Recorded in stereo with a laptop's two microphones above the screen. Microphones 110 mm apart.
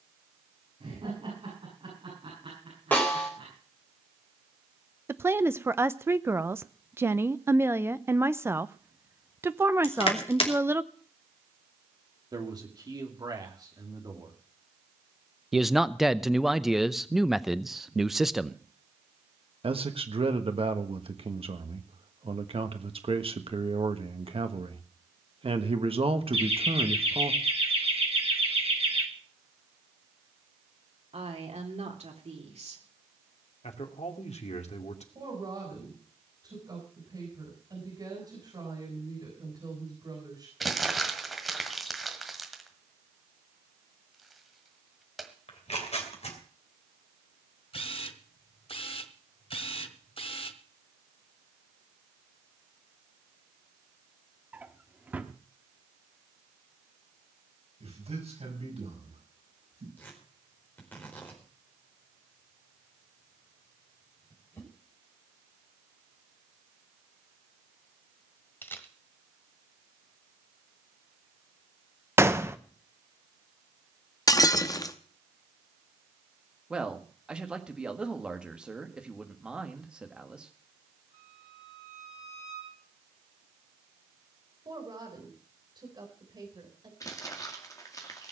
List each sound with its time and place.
0.8 s laughter: 55° right (ahead or behind), 7.5 m; by 3.5 s 60° right (ahead or behind), 9 m
2.9 s a snare drum: 15° left (ahead or behind), 4 m
5.1 s a woman speaking: 20° right (ahead or behind), 0.5 m
9.8 s crushing: 60° left (ahead or behind), 2.5 m
12.3 s a man speaking: 35° right (ahead or behind), 2.5 m
15.5 s a man speaking: 5° right (ahead or behind), 0.7 m
19.6 s a man speaking: 60° right (ahead or behind), 1.4 m
26.3 s laughter: 60° right (ahead or behind), 1.7 m
31.1 s a woman speaking: 75° right (ahead or behind), 3.5 m
33.6 s a man speaking: 80° left, 2.5 m
35.1 s a woman speaking: 40° right (ahead or behind), 7 m
40.6 s crumpling: centre (ahead or behind), 1.6 m
45.5 s tearing paper: 75° left (ahead or behind), 2.5 m
47.7 s a camera shutter: 55° left (ahead or behind), 1.4 m
54.5 s a drawer: 15° right (ahead or behind), 0.9 m
57.8 s a man speaking: 75° right (ahead or behind), 7 m
60.0 s tearing paper: 15° left (ahead or behind), 4 m
64.5 s a whoosh: 20° left (ahead or behind), 5 m
68.6 s a camera shutter: 20° left (ahead or behind), 1.2 m
72.2 s a gunshot: 25° right (ahead or behind), 0.7 m
74.3 s breaking glass: 35° left (ahead or behind), 0.7 m
76.7 s a man speaking: 10° right (ahead or behind), 1.4 m
81.1 s a violin: 70° right (ahead or behind), 9.5 m
84.7 s a woman speaking: 40° right (ahead or behind), 5 m
87.0 s crumpling: 30° left (ahead or behind), 2.0 m